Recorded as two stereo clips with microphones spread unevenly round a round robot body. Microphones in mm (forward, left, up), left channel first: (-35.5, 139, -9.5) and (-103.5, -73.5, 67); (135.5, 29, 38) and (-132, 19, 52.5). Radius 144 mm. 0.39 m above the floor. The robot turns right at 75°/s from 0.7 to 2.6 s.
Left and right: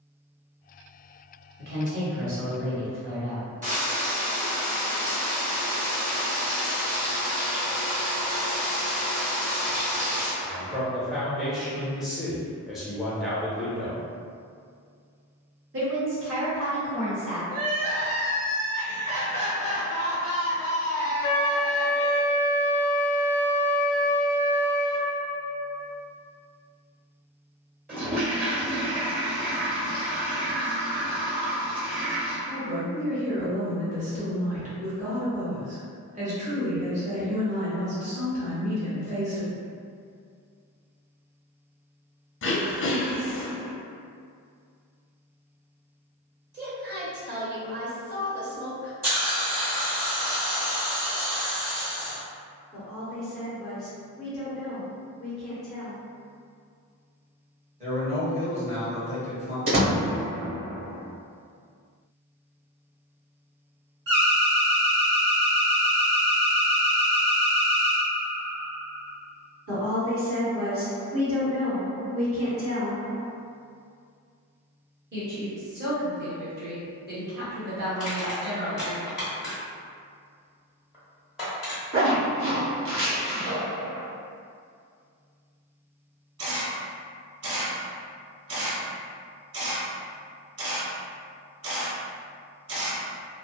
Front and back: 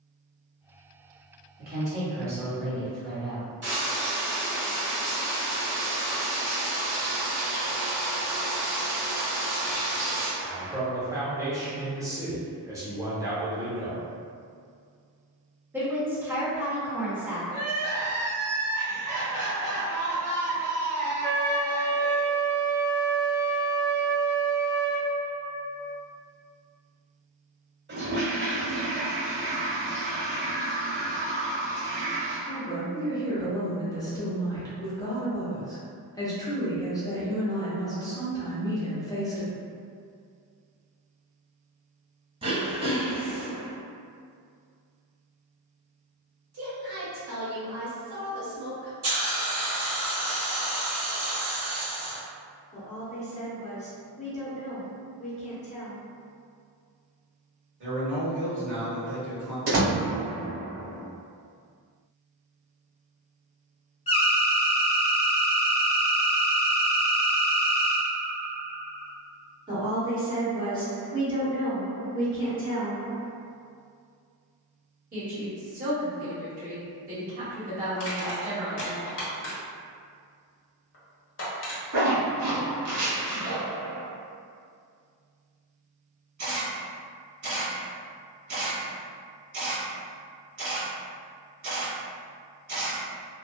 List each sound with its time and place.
1.6 s a woman speaking: 155° right, 1.0 m; by 3.5 s 80° right, 1.0 m
3.6 s frying: 175° right, 1.5 m
10.4 s a man speaking: 115° left, 0.8 m
15.7 s a woman speaking: 95° right, 0.9 m
17.5 s crying: 175° right, 1.8 m
21.2 s a flute: 130° left, 0.7 m
27.9 s a toilet flushing: 155° right, 1.8 m
32.5 s a woman speaking: 50° right, 0.8 m
42.4 s throat clearing: 110° left, 0.6 m
46.5 s a woman speaking: 160° right, 1.5 m
49.0 s a hiss: 170° right, 1.7 m
52.7 s a woman speaking: 25° left, 0.9 m
57.8 s a man speaking: 175° right, 1.5 m
59.7 s a door slam: 135° right, 1.5 m
64.1 s an alarm: 60° right, 1.1 m
69.7 s a woman speaking: 110° right, 1.4 m
75.1 s a woman speaking: 140° right, 1.4 m
77.9 s crushing: 5° right, 0.9 m
81.9 s a zipper: 140° right, 1.2 m
86.4 s a camera shutter: 125° right, 1.8 m